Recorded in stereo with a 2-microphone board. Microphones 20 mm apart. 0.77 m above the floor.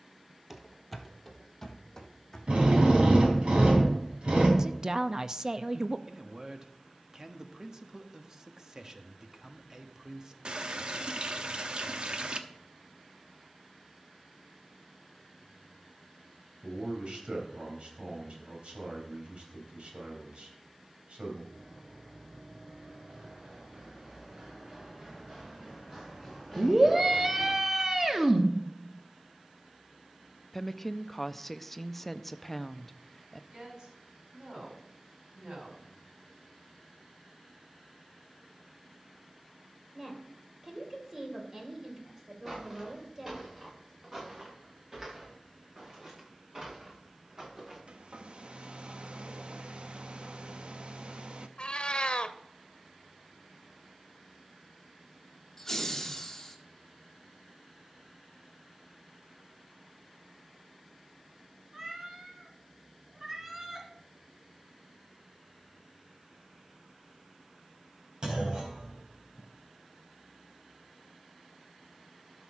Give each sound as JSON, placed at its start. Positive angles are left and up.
{"t": 0.5, "sound": "running footsteps", "side_deg": -10, "distance_m": 1.0}
{"t": 2.5, "sound": "a drill", "side_deg": -55, "distance_m": 3.5}
{"t": 4.6, "sound": "a woman speaking", "side_deg": -25, "distance_m": 0.6}
{"t": 6.1, "sound": "a man speaking", "side_deg": -20, "distance_m": 1.2}
{"t": 10.4, "sound": "a running tap", "side_deg": -50, "distance_m": 0.9}
{"t": 16.6, "sound": "a man speaking", "side_deg": -60, "distance_m": 4.0}
{"t": 21.5, "sound": "running footsteps", "side_deg": -50, "distance_m": 5.5}
{"t": 26.6, "sound": "a scream", "side_deg": -10, "distance_m": 1.3}
{"t": 30.5, "sound": "a woman speaking", "side_deg": 10, "distance_m": 0.5}
{"t": 33.5, "sound": "a woman speaking", "side_deg": -35, "distance_m": 5.5}
{"t": 39.9, "sound": "a woman speaking", "side_deg": -30, "distance_m": 3.0}
{"t": 42.5, "sound": "footsteps", "side_deg": -20, "distance_m": 6.0}
{"t": 47.9, "sound": "a hair dryer", "side_deg": -50, "distance_m": 0.7}
{"t": 51.6, "sound": "a cat meowing", "side_deg": 50, "distance_m": 0.6}
{"t": 55.6, "sound": "laughter", "side_deg": 10, "distance_m": 2.0}
{"t": 61.7, "sound": "a cat meowing", "side_deg": -15, "distance_m": 1.8}
{"t": 68.2, "sound": "a clunk", "side_deg": -35, "distance_m": 3.5}